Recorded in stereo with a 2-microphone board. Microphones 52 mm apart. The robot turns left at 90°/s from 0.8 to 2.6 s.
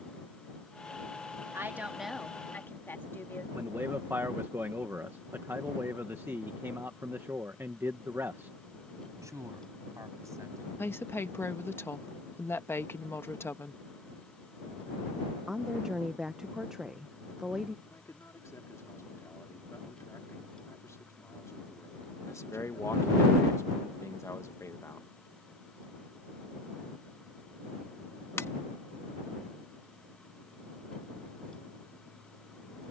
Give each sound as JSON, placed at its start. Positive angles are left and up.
{"t": 1.5, "sound": "a woman speaking", "azimuth_deg": -125}
{"t": 3.5, "sound": "a man speaking", "side_deg": -55}
{"t": 9.2, "sound": "a man speaking", "side_deg": -90}
{"t": 10.8, "sound": "a woman speaking", "side_deg": 50}
{"t": 15.5, "sound": "a woman speaking", "side_deg": -10}
{"t": 17.9, "sound": "a man speaking", "side_deg": 70}
{"t": 22.2, "sound": "a man speaking", "side_deg": 65}
{"t": 28.4, "sound": "a ringtone", "side_deg": 60}